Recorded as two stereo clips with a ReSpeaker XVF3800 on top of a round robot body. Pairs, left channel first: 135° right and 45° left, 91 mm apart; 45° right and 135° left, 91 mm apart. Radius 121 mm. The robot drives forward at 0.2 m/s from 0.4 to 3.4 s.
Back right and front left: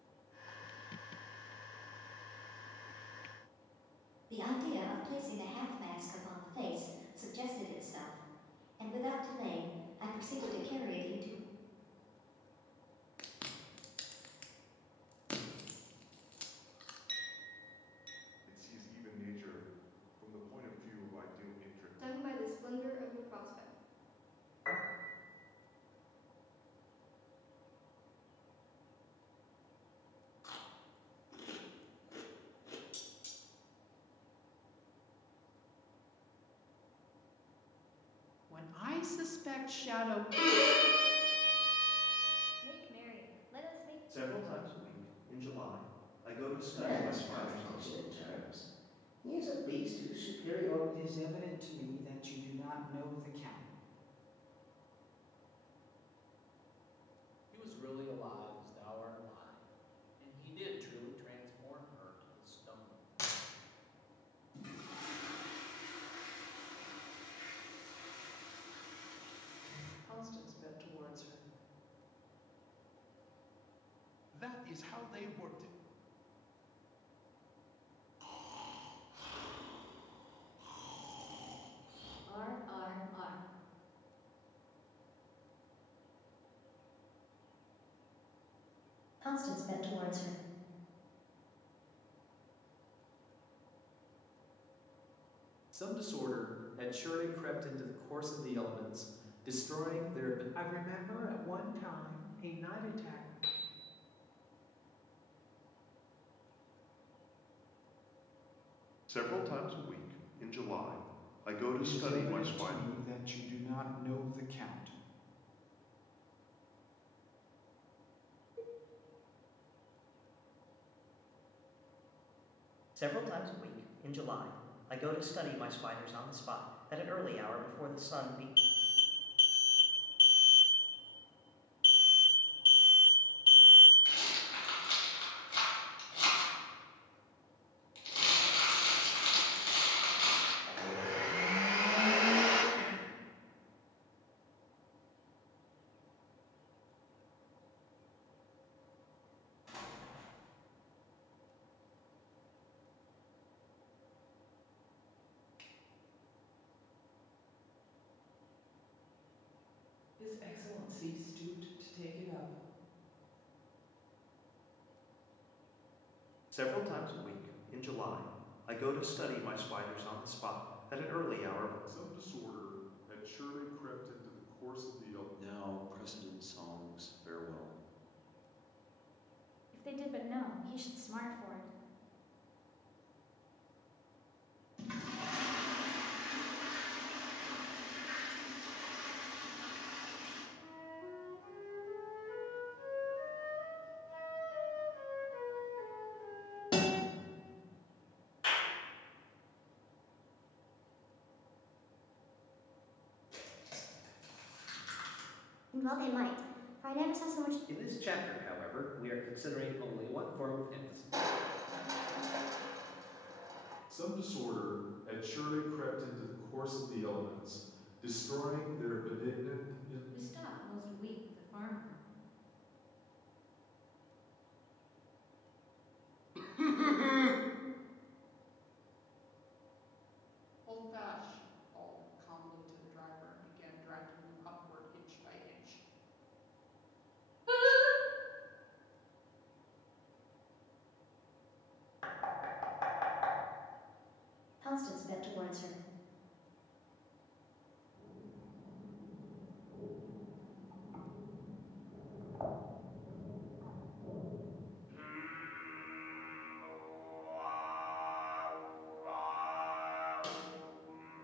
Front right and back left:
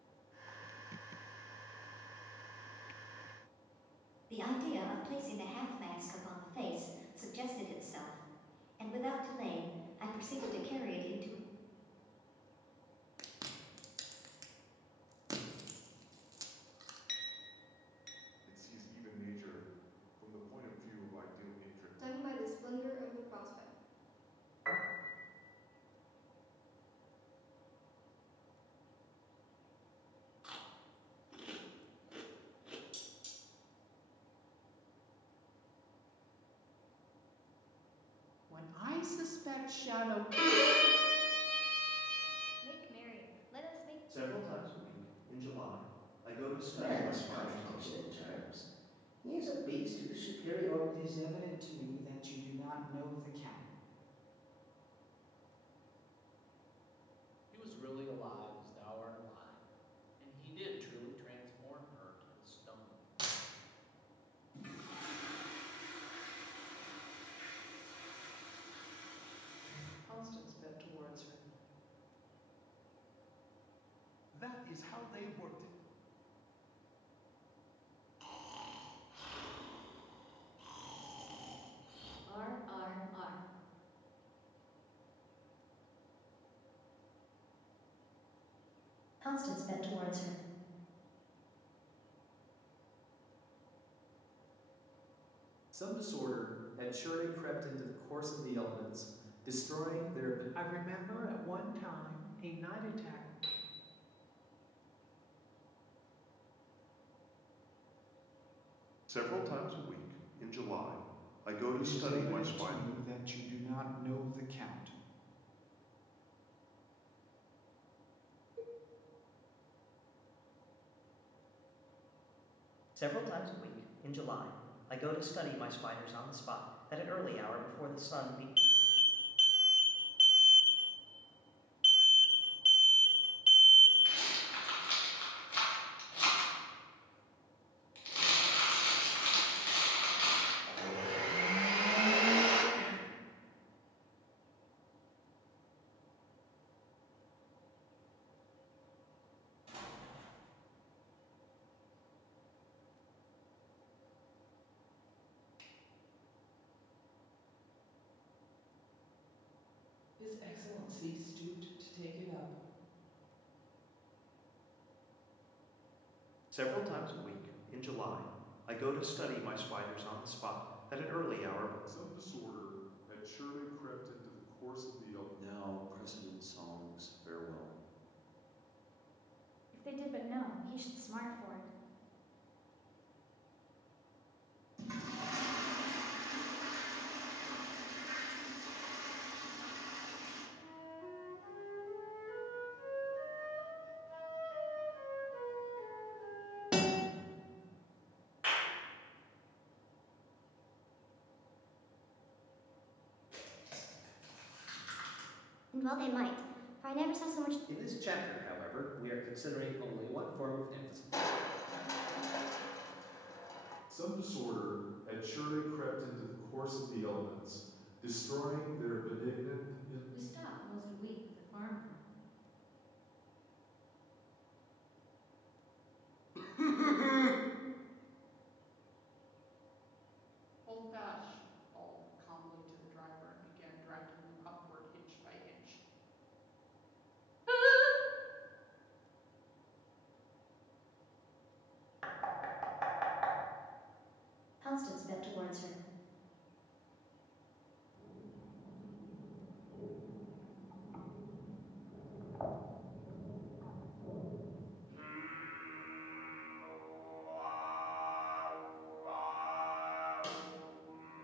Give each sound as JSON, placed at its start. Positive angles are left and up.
{"t": 4.3, "sound": "a woman speaking", "azimuth_deg": 65, "distance_m": 1.4}
{"t": 10.3, "sound": "a whoosh", "azimuth_deg": 85, "distance_m": 1.1}
{"t": 13.2, "sound": "chewing", "azimuth_deg": 155, "distance_m": 0.6}
{"t": 17.1, "sound": "a clink", "azimuth_deg": 45, "distance_m": 0.9}
{"t": 18.4, "sound": "a man speaking", "azimuth_deg": 110, "distance_m": 1.1}
{"t": 22.0, "sound": "a woman speaking", "azimuth_deg": 110, "distance_m": 1.2}
{"t": 24.6, "sound": "a piano", "azimuth_deg": -135, "distance_m": 1.7}
{"t": 30.4, "sound": "chewing", "azimuth_deg": -150, "distance_m": 0.7}
{"t": 32.9, "sound": "cutlery clinking", "azimuth_deg": 155, "distance_m": 1.6}
{"t": 38.5, "sound": "a woman speaking", "azimuth_deg": 135, "distance_m": 0.8}
{"t": 40.3, "sound": "a violin", "azimuth_deg": -120, "distance_m": 1.1}
{"t": 42.6, "sound": "a woman speaking", "azimuth_deg": 25, "distance_m": 0.8}
{"t": 44.1, "sound": "a man speaking", "azimuth_deg": 170, "distance_m": 1.4}
{"t": 46.8, "sound": "a man speaking", "azimuth_deg": -170, "distance_m": 1.1}
{"t": 50.9, "sound": "a man speaking", "azimuth_deg": 155, "distance_m": 1.9}
{"t": 57.5, "sound": "a man speaking", "azimuth_deg": -115, "distance_m": 1.1}
{"t": 63.2, "sound": "a dropped coin", "azimuth_deg": 170, "distance_m": 0.7}
{"t": 64.5, "sound": "a toilet flushing", "azimuth_deg": -110, "distance_m": 1.3}
{"t": 70.0, "sound": "a woman speaking", "azimuth_deg": -155, "distance_m": 1.3}
{"t": 74.3, "sound": "a man speaking", "azimuth_deg": -35, "distance_m": 0.7}
{"t": 78.2, "sound": "snoring", "azimuth_deg": 45, "distance_m": 1.4}
{"t": 82.3, "sound": "a woman speaking", "azimuth_deg": -150, "distance_m": 1.2}
{"t": 89.2, "sound": "a woman speaking", "azimuth_deg": -115, "distance_m": 1.9}
{"t": 95.7, "sound": "a man speaking", "azimuth_deg": 125, "distance_m": 1.1}
{"t": 100.5, "sound": "a woman speaking", "azimuth_deg": -150, "distance_m": 1.0}
{"t": 103.4, "sound": "a piano", "azimuth_deg": 165, "distance_m": 0.6}
{"t": 109.1, "sound": "a man speaking", "azimuth_deg": 165, "distance_m": 0.8}
{"t": 111.8, "sound": "a man speaking", "azimuth_deg": 180, "distance_m": 0.8}
{"t": 118.6, "sound": "a cowbell", "azimuth_deg": 100, "distance_m": 0.6}
{"t": 123.0, "sound": "a man speaking", "azimuth_deg": -10, "distance_m": 0.7}
{"t": 128.6, "sound": "an alarm", "azimuth_deg": -145, "distance_m": 0.7}
{"t": 134.1, "sound": "a rattle", "azimuth_deg": -110, "distance_m": 1.6}
{"t": 140.7, "sound": "a blender", "azimuth_deg": 110, "distance_m": 0.5}
{"t": 142.7, "sound": "whispering", "azimuth_deg": -135, "distance_m": 1.8}
{"t": 149.7, "sound": "an explosion", "azimuth_deg": 135, "distance_m": 0.6}
{"t": 155.6, "sound": "a finger snap", "azimuth_deg": 120, "distance_m": 1.4}
{"t": 160.2, "sound": "a woman speaking", "azimuth_deg": 155, "distance_m": 1.7}
{"t": 166.5, "sound": "a man speaking", "azimuth_deg": -170, "distance_m": 0.9}
{"t": 171.9, "sound": "a man speaking", "azimuth_deg": -75, "distance_m": 1.0}
{"t": 175.3, "sound": "a man speaking", "azimuth_deg": 140, "distance_m": 0.9}
{"t": 179.7, "sound": "a woman speaking", "azimuth_deg": 115, "distance_m": 1.0}
{"t": 184.8, "sound": "a toilet flushing", "azimuth_deg": 120, "distance_m": 1.0}
{"t": 190.6, "sound": "a flute", "azimuth_deg": -160, "distance_m": 1.9}
{"t": 196.7, "sound": "a guitar", "azimuth_deg": -145, "distance_m": 1.0}
{"t": 198.4, "sound": "a clap", "azimuth_deg": -150, "distance_m": 1.7}
{"t": 203.3, "sound": "tearing paper", "azimuth_deg": -155, "distance_m": 1.8}
{"t": 205.7, "sound": "a woman speaking", "azimuth_deg": 75, "distance_m": 0.7}
{"t": 207.7, "sound": "a man speaking", "azimuth_deg": 165, "distance_m": 0.9}
{"t": 211.1, "sound": "crushing", "azimuth_deg": 5, "distance_m": 0.5}
{"t": 213.9, "sound": "a man speaking", "azimuth_deg": 155, "distance_m": 1.5}
{"t": 220.1, "sound": "a woman speaking", "azimuth_deg": 120, "distance_m": 1.7}
{"t": 226.3, "sound": "laughter", "azimuth_deg": -15, "distance_m": 0.8}
{"t": 230.7, "sound": "a woman speaking", "azimuth_deg": -155, "distance_m": 1.4}
{"t": 237.5, "sound": "singing", "azimuth_deg": 65, "distance_m": 1.1}
{"t": 242.0, "sound": "knocking", "azimuth_deg": -145, "distance_m": 1.4}
{"t": 244.6, "sound": "a woman speaking", "azimuth_deg": -145, "distance_m": 1.9}
{"t": 248.0, "sound": "breathing", "azimuth_deg": 65, "distance_m": 1.3}
{"t": 254.9, "sound": "singing", "azimuth_deg": 120, "distance_m": 0.9}
{"t": 260.2, "sound": "a snare drum", "azimuth_deg": -110, "distance_m": 1.0}